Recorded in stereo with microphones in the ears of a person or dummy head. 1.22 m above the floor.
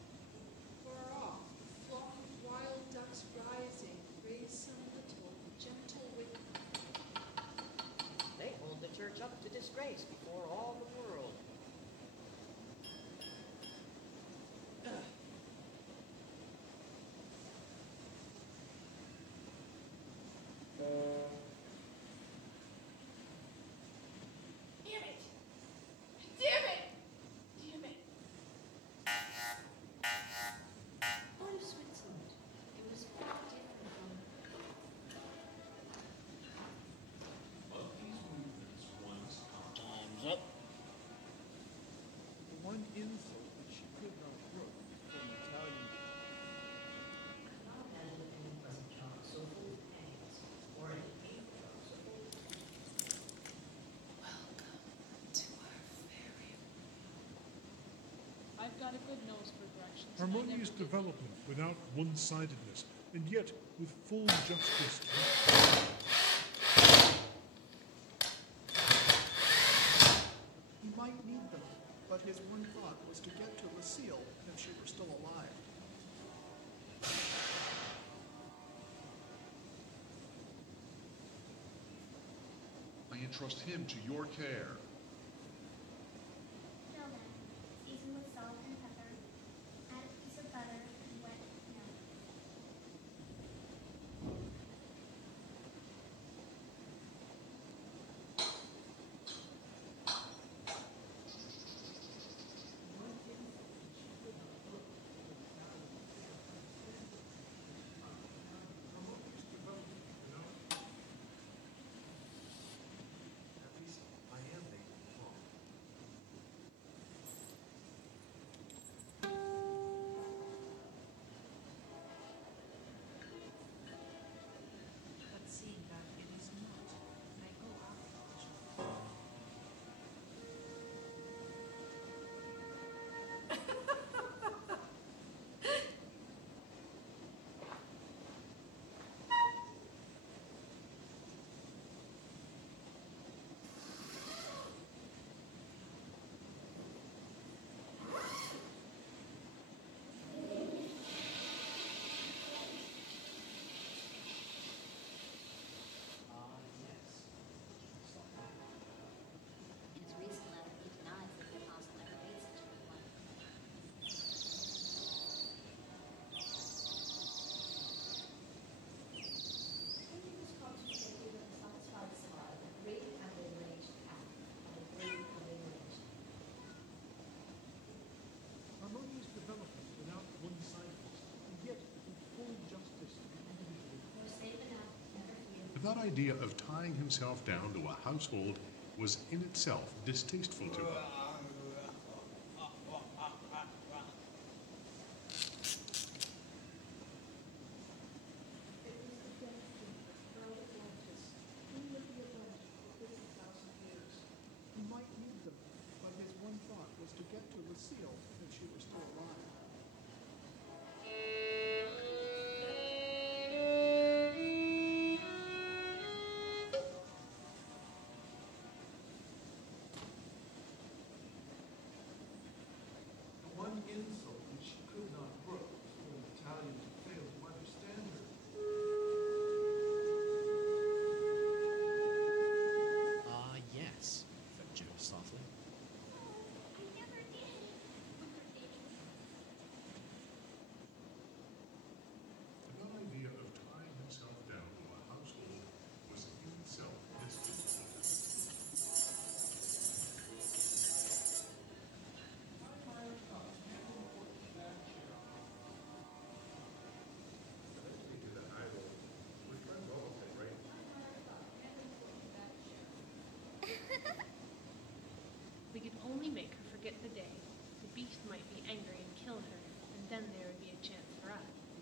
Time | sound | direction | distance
0.8 | a woman speaking | 55° right (ahead or behind) | 3.5 m
6.3 | hammering | 45° right (ahead or behind) | 1.8 m
8.4 | a man speaking | 20° left (ahead or behind) | 1.3 m
12.8 | a clink | 40° right (ahead or behind) | 5 m
14.8 | a gasp | 25° right (ahead or behind) | 0.9 m
20.8 | a piano | 55° right (ahead or behind) | 3 m
24.9 | a shout | 10° right (ahead or behind) | 5 m
29.1 | an alarm | centre (ahead or behind) | 1.7 m
31.3 | a woman speaking | 50° right (ahead or behind) | 3 m
33.1 | footsteps | 10° left (ahead or behind) | 1.3 m
37.7 | a man speaking | 35° right (ahead or behind) | 4 m
39.8 | a man speaking | 30° left (ahead or behind) | 0.6 m
42.5 | a woman speaking | 40° left (ahead or behind) | 0.5 m
45.1 | a trumpet | 60° right (ahead or behind) | 5.5 m
47.5 | a woman speaking | 75° right (ahead or behind) | 4.5 m
52.3 | crushing | 60° left (ahead or behind) | 1.0 m
54.2 | whispering | 65° right (ahead or behind) | 1.0 m
58.6 | a woman speaking | 25° left (ahead or behind) | 0.9 m
60.2 | a man speaking | 45° right (ahead or behind) | 0.5 m
64.3 | a drill | 15° left (ahead or behind) | 2.5 m
70.8 | a woman speaking | 60° right (ahead or behind) | 1.2 m
77.0 | an explosion | 70° right (ahead or behind) | 4 m
83.1 | a man speaking | 5° right (ahead or behind) | 1.2 m
86.9 | a woman speaking | 10° right (ahead or behind) | 7 m
93.2 | breathing | 25° right (ahead or behind) | 4 m
98.4 | hammering | 25° right (ahead or behind) | 7 m
101.3 | a squeak | 50° right (ahead or behind) | 3.5 m
102.8 | a woman speaking | 60° right (ahead or behind) | 5.5 m
108.9 | a man speaking | 85° right | 4 m
110.7 | a thud | 50° left (ahead or behind) | 0.7 m
113.6 | a man speaking | 80° right | 3 m
117.3 | a dropped coin | 25° right (ahead or behind) | 0.7 m
119.2 | a guitar | 85° right | 1.3 m
125.3 | a woman speaking | 55° right (ahead or behind) | 1.7 m
128.8 | a piano | 25° right (ahead or behind) | 1.1 m
130.3 | a flute | 65° right (ahead or behind) | 2.5 m
133.5 | a giggle | 25° right (ahead or behind) | 1.0 m
137.6 | footsteps | centre (ahead or behind) | 3.5 m
139.3 | a flute | 15° right (ahead or behind) | 0.9 m
143.6 | a zipper | 70° right (ahead or behind) | 4 m
150.2 | a toilet flushing | 40° right (ahead or behind) | 2.5 m
156.3 | a man speaking | centre (ahead or behind) | 7.5 m
159.9 | a woman speaking | centre (ahead or behind) | 1.9 m
164.0 | a bird | 50° right (ahead or behind) | 2.5 m
170.1 | a woman speaking | 35° right (ahead or behind) | 6.5 m
175.0 | a cat meowing | 40° left (ahead or behind) | 0.9 m
178.8 | a man speaking | 5° right (ahead or behind) | 0.9 m
184.1 | a woman speaking | 45° right (ahead or behind) | 5 m
185.8 | a man speaking | 70° left (ahead or behind) | 0.6 m
190.6 | laughter | 25° left (ahead or behind) | 0.8 m
195.3 | a camera shutter | 35° left (ahead or behind) | 0.6 m
198.8 | a woman speaking | 25° right (ahead or behind) | 2 m
204.8 | a woman speaking | 70° right (ahead or behind) | 0.7 m
211.0 | a violin | 30° right (ahead or behind) | 7.5 m
216.7 | a cowbell | 10° left (ahead or behind) | 1.4 m
219.9 | a gunshot | 30° right (ahead or behind) | 1.0 m
223.4 | a woman speaking | centre (ahead or behind) | 4.5 m
228.5 | a flute | 35° right (ahead or behind) | 7 m
233.2 | a man speaking | 60° right (ahead or behind) | 0.7 m
235.9 | a woman speaking | 55° right (ahead or behind) | 1.4 m
242.7 | a man speaking | 80° right | 3 m
247.2 | a bell | 70° right (ahead or behind) | 3.5 m
252.6 | a man speaking | 25° right (ahead or behind) | 6 m
257.8 | a man speaking | 70° right (ahead or behind) | 4 m
260.6 | a man speaking | 55° right (ahead or behind) | 2 m
263.6 | a giggle | 40° right (ahead or behind) | 0.5 m
265.7 | a woman speaking | 5° right (ahead or behind) | 1.4 m